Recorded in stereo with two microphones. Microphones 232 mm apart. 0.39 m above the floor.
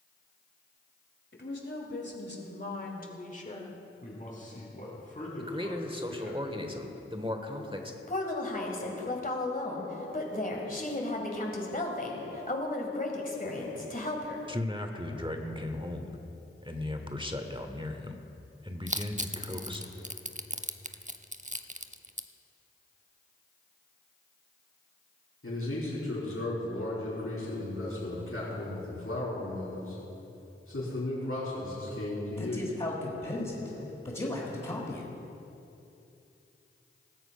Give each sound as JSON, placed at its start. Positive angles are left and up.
{"t": 1.3, "sound": "a woman speaking", "side_deg": 55, "distance_m": 2.5}
{"t": 4.0, "sound": "a man speaking", "side_deg": 35, "distance_m": 4.0}
{"t": 5.4, "sound": "a man speaking", "side_deg": -20, "distance_m": 1.1}
{"t": 8.1, "sound": "a woman speaking", "side_deg": 35, "distance_m": 2.0}
{"t": 14.5, "sound": "a man speaking", "side_deg": -20, "distance_m": 0.8}
{"t": 18.9, "sound": "crushing", "side_deg": -30, "distance_m": 0.5}
{"t": 25.4, "sound": "a man speaking", "side_deg": 70, "distance_m": 4.5}
{"t": 32.4, "sound": "a man speaking", "side_deg": 30, "distance_m": 1.7}